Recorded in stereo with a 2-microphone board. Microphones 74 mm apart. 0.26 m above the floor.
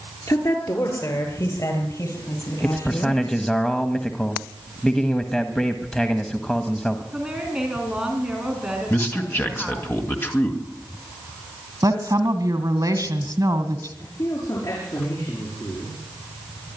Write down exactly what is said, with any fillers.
Put that door, sir, he said in patronizing Its personages are all mythical, beginning with that brave protagonist who calls himself... Mary made a long, narrow bed... Mister Jex had told the truth. Let some of your relations know that... I feel some explanation is due.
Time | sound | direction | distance
0.3 | a woman speaking | 55° left (ahead or behind) | 5 m
2.6 | a man speaking | 10° left (ahead or behind) | 1.2 m
7.1 | a woman speaking | 10° right (ahead or behind) | 3 m
8.9 | a man speaking | 35° left (ahead or behind) | 2 m
11.8 | a woman speaking | 60° right (ahead or behind) | 2 m
14.0 | a man speaking | 60° left (ahead or behind) | 6 m